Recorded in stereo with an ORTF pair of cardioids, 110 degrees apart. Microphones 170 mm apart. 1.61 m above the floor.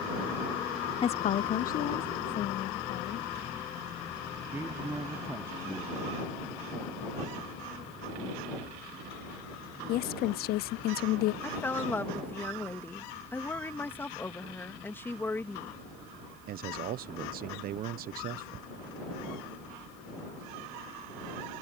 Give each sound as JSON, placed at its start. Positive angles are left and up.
{"t": 1.0, "sound": "a woman speaking", "azimuth_deg": 30}
{"t": 4.5, "sound": "a man speaking", "azimuth_deg": -15}
{"t": 9.9, "sound": "a woman speaking", "azimuth_deg": 65}
{"t": 11.4, "sound": "a woman speaking", "azimuth_deg": 15}
{"t": 16.5, "sound": "a man speaking", "azimuth_deg": -60}